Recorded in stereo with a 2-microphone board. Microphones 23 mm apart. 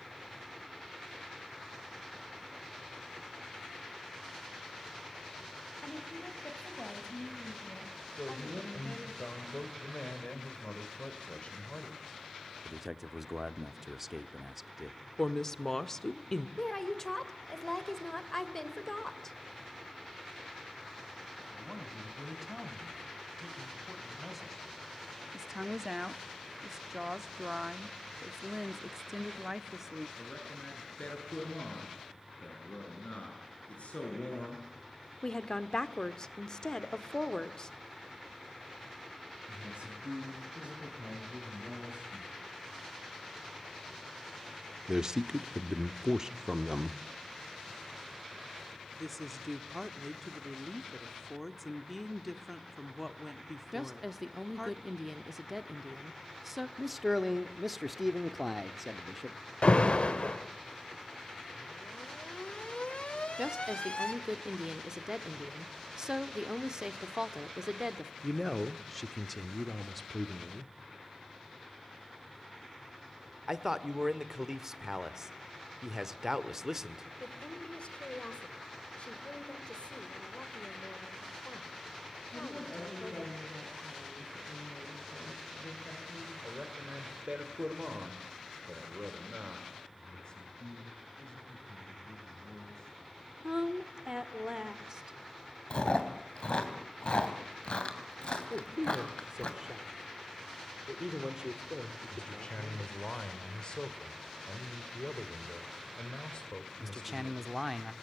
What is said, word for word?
So he found both the man and his mother's flesh and heart. The detective was glad enough to escape and ask Dick. Or Miss Marston? In Where are you, Trot? As like as not, I've been forgot. I wanted you to really tell me. Take an important message. His tongue was out, his jaws dry, his limbs extended lifelessly. I reckon I'd better put him on. But well, not. It's so warm. We had gone backwards instead of forwards. Their secret had been forced from them. This is due partly to the relief it affords in being different from what went before. Just as the only Part- good Indian is a dead Indian, so... Miss Sterling, Mister Stephen Clyde, said the bishop. Just as the only good Indian is a dead Indian, so the only safe defaulter is a dead defaulter. You know, she continued almost pleadingly, I thought you were in the Caliph's palace. He has doubtless listened. With envious curiosity, she hurried up to see when a luckier mortal had found. I reckon I'd better put him on, but I'd rather not. Home at last. Oh, Peter, said Shaq. But even when she explained, he could not. Channing was lying on his sofa, underneath the other window, and now spoke. Mister Channing was lying on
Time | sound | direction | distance
5.8 | a woman speaking | 50° left (ahead or behind) | 4 m
8.1 | a man speaking | 60° left (ahead or behind) | 2.5 m
12.7 | a man speaking | 10° right (ahead or behind) | 0.8 m
15.2 | a woman speaking | 20° left (ahead or behind) | 1.0 m
16.6 | a woman speaking | 15° left (ahead or behind) | 2 m
21.5 | a man speaking | 5° right (ahead or behind) | 3.5 m
25.3 | a woman speaking | 20° right (ahead or behind) | 0.7 m
30.2 | a man speaking | 65° left (ahead or behind) | 7 m
35.2 | a woman speaking | 35° left (ahead or behind) | 1.1 m
39.5 | a man speaking | 50° right (ahead or behind) | 7.5 m
44.9 | a man speaking | 30° right (ahead or behind) | 0.8 m
49.0 | a woman speaking | centre (ahead or behind) | 0.9 m
53.7 | a woman speaking | 10° right (ahead or behind) | 0.7 m
56.8 | a man speaking | 5° right (ahead or behind) | 0.7 m
59.6 | an alarm | 60° left (ahead or behind) | 1.3 m
63.4 | a woman speaking | 30° right (ahead or behind) | 1.0 m
68.2 | a man speaking | centre (ahead or behind) | 0.8 m
73.5 | a man speaking | 25° right (ahead or behind) | 1.3 m
77.2 | a woman speaking | 55° left (ahead or behind) | 1.9 m
82.3 | a woman speaking | 80° left | 9 m
86.4 | a man speaking | 50° right (ahead or behind) | 2 m
89.9 | a man speaking | 40° left (ahead or behind) | 5.5 m
93.4 | a woman speaking | 30° right (ahead or behind) | 1.6 m
95.7 | chewing | 55° left (ahead or behind) | 2.5 m
98.5 | a man speaking | 30° right (ahead or behind) | 1.7 m
102.1 | a man speaking | 45° left (ahead or behind) | 1.9 m
106.8 | a man speaking | 5° right (ahead or behind) | 0.9 m